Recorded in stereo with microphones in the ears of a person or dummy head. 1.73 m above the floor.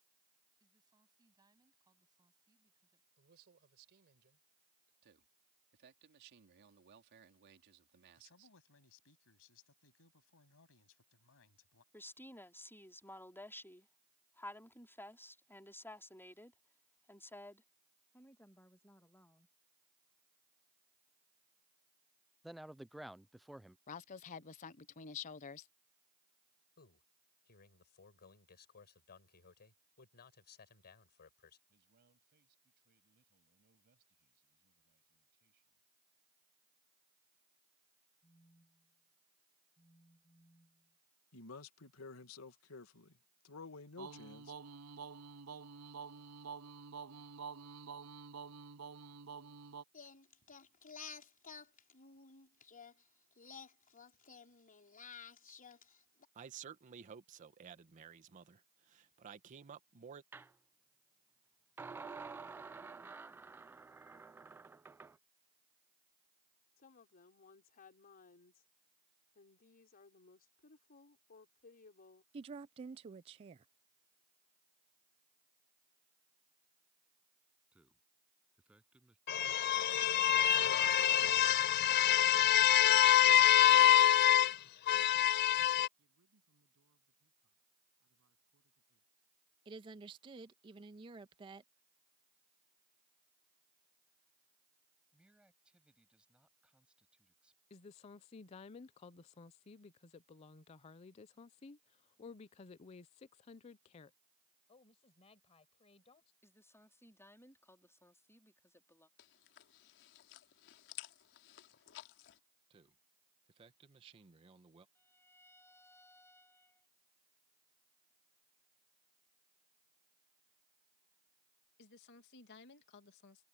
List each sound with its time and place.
0.6 s a woman speaking: 20° right (ahead or behind)
3.2 s a man speaking: 55° right (ahead or behind)
5.0 s a man speaking: 60° right (ahead or behind)
8.2 s a man speaking: 75° left (ahead or behind)
11.9 s a woman speaking: 10° left (ahead or behind)
18.1 s a woman speaking: 10° left (ahead or behind)
22.4 s a man speaking: centre (ahead or behind)
23.9 s a woman speaking: 45° left (ahead or behind)
26.8 s a man speaking: 55° left (ahead or behind)
31.7 s a man speaking: 55° right (ahead or behind)
38.2 s a phone buzzing: 15° left (ahead or behind)
41.3 s a man speaking: 80° left
44.0 s singing: 80° right
49.9 s singing: 45° left (ahead or behind)
56.4 s a man speaking: 40° right (ahead or behind)
60.3 s a squeak: 10° right (ahead or behind)
66.8 s a woman speaking: 45° left (ahead or behind)
72.3 s a woman speaking: 25° right (ahead or behind)
77.7 s a man speaking: 5° right (ahead or behind)
79.3 s a car horn: 60° left (ahead or behind)
86.0 s a man speaking: 75° right (ahead or behind)
89.7 s a woman speaking: 30° right (ahead or behind)
95.1 s a man speaking: 5° right (ahead or behind)
97.7 s a woman speaking: 35° left (ahead or behind)
104.7 s a woman speaking: 35° left (ahead or behind)
106.4 s a woman speaking: 15° left (ahead or behind)
109.2 s chewing: 55° left (ahead or behind)
112.7 s a man speaking: 30° right (ahead or behind)
115.0 s a violin: 15° left (ahead or behind)
121.8 s a woman speaking: 65° left (ahead or behind)